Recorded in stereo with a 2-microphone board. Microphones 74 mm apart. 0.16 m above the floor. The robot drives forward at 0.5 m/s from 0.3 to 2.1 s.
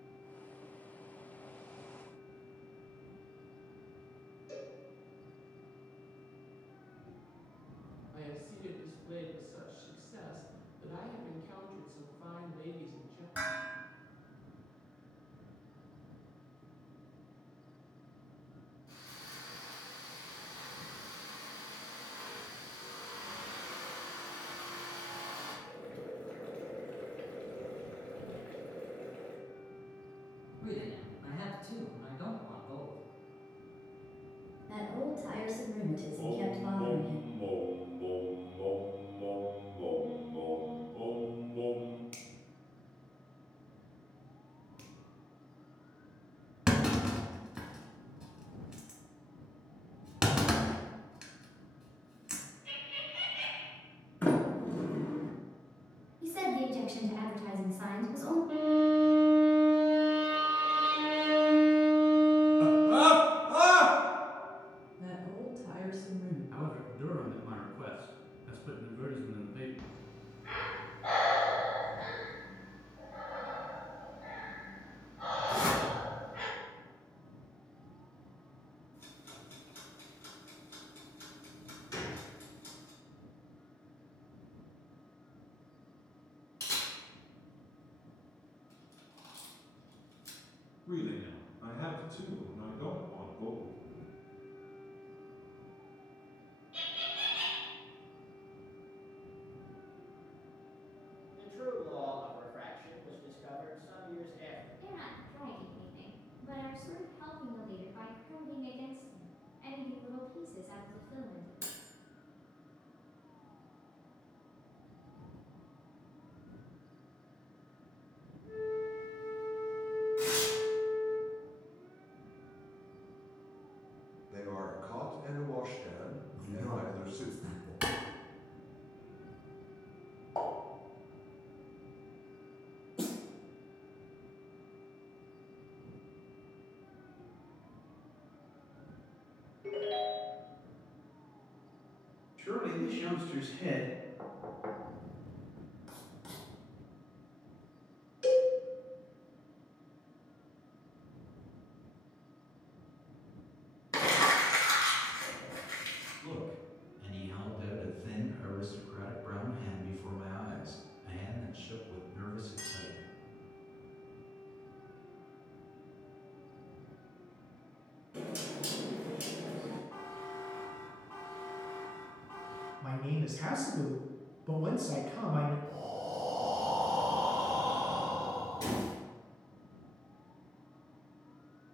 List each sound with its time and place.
4.5 s a cowbell: 55° left (ahead or behind), 1.3 m
8.1 s a woman speaking: 20° left (ahead or behind), 1.1 m
13.3 s dishes clattering: 20° right (ahead or behind), 1.3 m
18.9 s sawing: 60° left (ahead or behind), 1.6 m
25.6 s boiling: 20° left (ahead or behind), 0.7 m
30.6 s a man speaking: 40° left (ahead or behind), 1.9 m
34.7 s a woman speaking: 15° right (ahead or behind), 1.2 m
36.2 s singing: 15° right (ahead or behind), 1.7 m
42.1 s a finger snap: 20° left (ahead or behind), 0.9 m
46.7 s a clunk: 10° right (ahead or behind), 0.6 m
52.6 s laughter: 15° right (ahead or behind), 1.9 m
54.2 s a sliding door: 25° left (ahead or behind), 0.8 m
56.2 s a woman speaking: 30° right (ahead or behind), 1.3 m
58.5 s a violin: 20° right (ahead or behind), 0.8 m
62.6 s a scream: 25° right (ahead or behind), 1.5 m
65.0 s a woman speaking: 35° right (ahead or behind), 1.1 m
66.5 s a man speaking: 25° right (ahead or behind), 1.2 m
69.8 s breathing: 15° left (ahead or behind), 1.5 m
75.5 s a whoosh: 65° left (ahead or behind), 1.5 m
78.9 s ticking: 30° left (ahead or behind), 1.9 m
81.9 s a gunshot: 55° left (ahead or behind), 0.5 m
86.6 s a camera shutter: 45° left (ahead or behind), 1.2 m
90.9 s a man speaking: 50° left (ahead or behind), 1.7 m
96.7 s laughter: 20° right (ahead or behind), 1.7 m
101.4 s a man speaking: 20° left (ahead or behind), 1.9 m
104.8 s a woman speaking: 35° left (ahead or behind), 1.2 m
111.6 s cutlery clinking: 40° right (ahead or behind), 1.4 m
118.4 s a flute: 15° right (ahead or behind), 1.7 m
120.2 s tearing paper: 25° left (ahead or behind), 1.2 m
124.3 s a man speaking: 15° right (ahead or behind), 1.1 m
126.4 s a man speaking: 30° right (ahead or behind), 1.2 m
127.8 s a clap: 20° right (ahead or behind), 1.3 m
130.3 s a pop: 80° left, 1.6 m
133.0 s a snare drum: 10° left (ahead or behind), 0.8 m
139.6 s a ringtone: 5° right (ahead or behind), 1.6 m
142.4 s a man speaking: centre (ahead or behind), 1.3 m
144.2 s knocking: 35° right (ahead or behind), 0.8 m
145.9 s writing: 5° left (ahead or behind), 1.1 m
148.2 s a cowbell: 20° right (ahead or behind), 1.3 m
153.9 s crumpling: 55° left (ahead or behind), 1.1 m
156.2 s a man speaking: 20° right (ahead or behind), 1.8 m
162.6 s a clink: 40° left (ahead or behind), 1.8 m
168.1 s knocking: 20° right (ahead or behind), 1.3 m
169.9 s a buzzer: 40° left (ahead or behind), 1.2 m
172.8 s a man speaking: 10° right (ahead or behind), 1.2 m
175.7 s breathing: 60° right (ahead or behind), 0.7 m
178.6 s a door slam: 60° left (ahead or behind), 1.8 m